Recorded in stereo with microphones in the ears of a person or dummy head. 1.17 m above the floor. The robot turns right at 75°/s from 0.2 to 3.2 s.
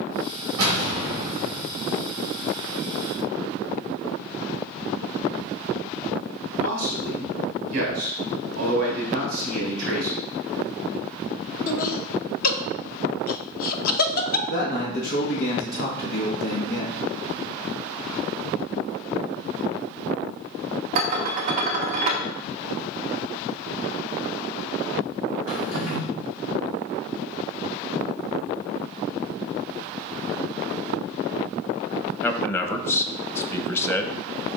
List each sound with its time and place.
0.6 s an explosion: 95° right, 3 m; by 1.7 s 10° right, 3 m
6.6 s a man speaking: 60° right (ahead or behind), 2.5 m
11.7 s laughter: 55° left (ahead or behind), 1.1 m
14.5 s a man speaking: 55° left (ahead or behind), 1.6 m
20.9 s dishes clattering: 45° right (ahead or behind), 0.9 m
25.5 s a drawer: 85° left, 2.5 m
32.2 s a man speaking: 15° left (ahead or behind), 0.9 m